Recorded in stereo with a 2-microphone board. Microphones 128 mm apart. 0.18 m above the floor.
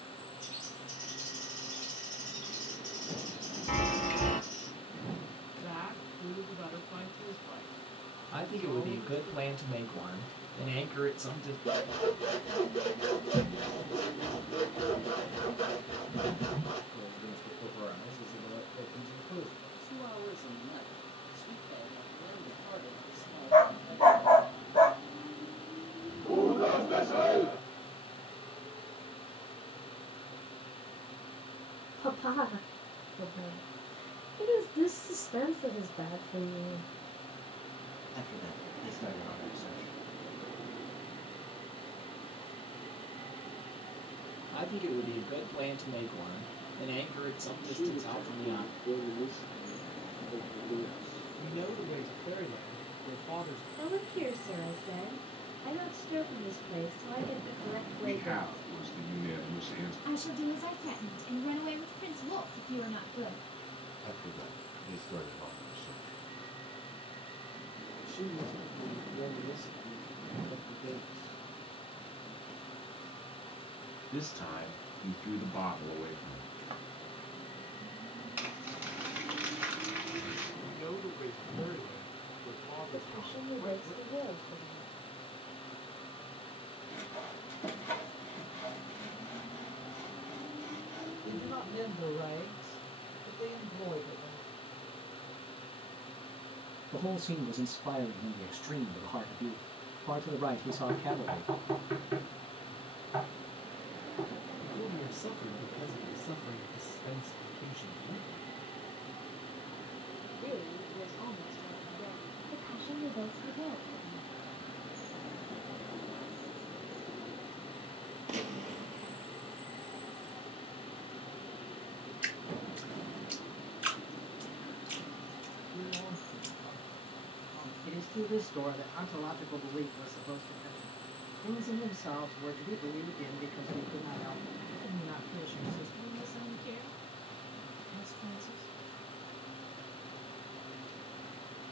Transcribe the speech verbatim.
I think it would be a good plan to make one and anchor it some distance. Against the Clipper Eyes as the net opens and closes. Two hours a night. Sweet Bay at the end departed the small Papa. Papa. It is this suspense that is bad for you. After that, they started on that search. I think it would be a good plan to make one and anchor it some distance out from the island. We know the way to Fairyland. Your father's... Oh, look here, sir, I said. I don't stir from this place till I get the correct way back. Was the unanimous answer. I shall do as I threatened and run away with Prince Wolf if you are not good. After that, they started on their search. She must have been reminiscent of the dates. This time, he threw the bottle away from him. We know the way to Fairyland. Your father's gone. The wait, wait. The wolf, isn't it? They do not mend their rags, but they embroider them. The whole scene was inspiring in the extreme to the heart of youth. Far to the right he saw cavalry. Courtiers suffered because of the suffering of the suspense of patient youth. Really, it was almost like today. The passion revolts the will. It is to this door that ontological belief was supposed to enter. Things in themselves were to be believed in because we could not help them. Can you not place your sister in the same care? Asked Francis.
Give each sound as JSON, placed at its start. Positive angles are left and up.
{"t": 0.4, "sound": "a bird", "side_deg": 75, "distance_m": 1.9}
{"t": 3.7, "sound": "a chime", "side_deg": 80, "distance_m": 0.6}
{"t": 5.6, "sound": "a woman speaking", "side_deg": -10, "distance_m": 1.1}
{"t": 8.3, "sound": "a man speaking", "side_deg": -5, "distance_m": 1.9}
{"t": 11.7, "sound": "scissors", "side_deg": 50, "distance_m": 2.5}
{"t": 16.9, "sound": "a man speaking", "side_deg": 45, "distance_m": 2.5}
{"t": 19.6, "sound": "a man speaking", "side_deg": 60, "distance_m": 3.0}
{"t": 23.5, "sound": "a dog barking", "side_deg": 80, "distance_m": 2.0}
{"t": 26.2, "sound": "a shout", "side_deg": 40, "distance_m": 2.0}
{"t": 32.0, "sound": "a woman speaking", "side_deg": 50, "distance_m": 1.6}
{"t": 38.1, "sound": "a man speaking", "side_deg": 25, "distance_m": 1.7}
{"t": 44.5, "sound": "a man speaking", "side_deg": 50, "distance_m": 2.0}
{"t": 47.6, "sound": "a man speaking", "side_deg": 65, "distance_m": 3.0}
{"t": 51.4, "sound": "a man speaking", "side_deg": 60, "distance_m": 2.0}
{"t": 53.8, "sound": "a woman speaking", "side_deg": -30, "distance_m": 1.8}
{"t": 58.0, "sound": "a man speaking", "side_deg": 5, "distance_m": 1.5}
{"t": 60.0, "sound": "a woman speaking", "side_deg": 50, "distance_m": 2.5}
{"t": 64.0, "sound": "a man speaking", "side_deg": 35, "distance_m": 1.6}
{"t": 68.0, "sound": "a man speaking", "side_deg": 55, "distance_m": 2.5}
{"t": 74.1, "sound": "a man speaking", "side_deg": 15, "distance_m": 2.0}
{"t": 76.7, "sound": "footsteps", "side_deg": -45, "distance_m": 1.2}
{"t": 78.4, "sound": "crumpling", "side_deg": -15, "distance_m": 1.5}
{"t": 80.6, "sound": "a man speaking", "side_deg": 30, "distance_m": 1.4}
{"t": 82.9, "sound": "a woman speaking", "side_deg": 55, "distance_m": 3.0}
{"t": 86.9, "sound": "sawing", "side_deg": 20, "distance_m": 1.4}
{"t": 91.2, "sound": "a man speaking", "side_deg": 55, "distance_m": 1.9}
{"t": 96.9, "sound": "a man speaking", "side_deg": -25, "distance_m": 1.8}
{"t": 100.7, "sound": "knocking", "side_deg": -25, "distance_m": 1.8}
{"t": 104.6, "sound": "a man speaking", "side_deg": 45, "distance_m": 2.5}
{"t": 110.3, "sound": "a woman speaking", "side_deg": 65, "distance_m": 3.0}
{"t": 112.5, "sound": "a woman speaking", "side_deg": -15, "distance_m": 1.0}
{"t": 118.3, "sound": "a gunshot", "side_deg": -70, "distance_m": 0.8}
{"t": 122.2, "sound": "dripping", "side_deg": -15, "distance_m": 2.0}
{"t": 125.7, "sound": "a man speaking", "side_deg": 55, "distance_m": 2.5}
{"t": 127.8, "sound": "a man speaking", "side_deg": 10, "distance_m": 1.6}
{"t": 134.8, "sound": "a woman speaking", "side_deg": -20, "distance_m": 2.0}